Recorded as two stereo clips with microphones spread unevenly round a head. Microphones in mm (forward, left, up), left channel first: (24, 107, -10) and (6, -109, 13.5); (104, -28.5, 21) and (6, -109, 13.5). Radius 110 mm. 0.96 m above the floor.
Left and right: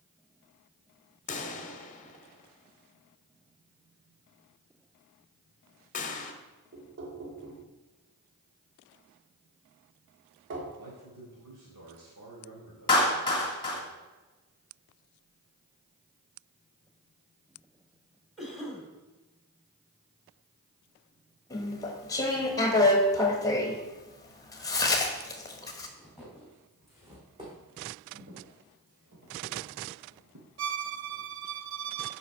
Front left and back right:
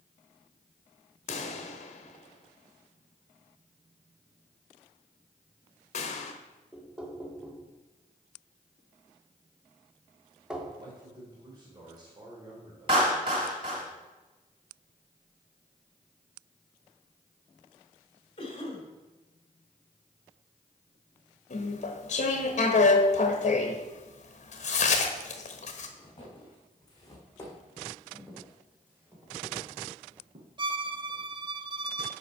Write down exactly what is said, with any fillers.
Cheering Adelaide, Part three.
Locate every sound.
1.3 s a pop: 30° left, 0.9 m
6.7 s knocking: 55° right, 1.5 m
10.8 s a man speaking: 75° right, 3.5 m
12.9 s a clap: 155° left, 1.7 m
18.4 s a cough: 5° right, 2.5 m
21.5 s chewing: 15° left, 1.2 m
26.0 s footsteps: 5° right, 4 m; by 31.3 s 110° right, 4 m
30.6 s a violin: 90° right, 0.6 m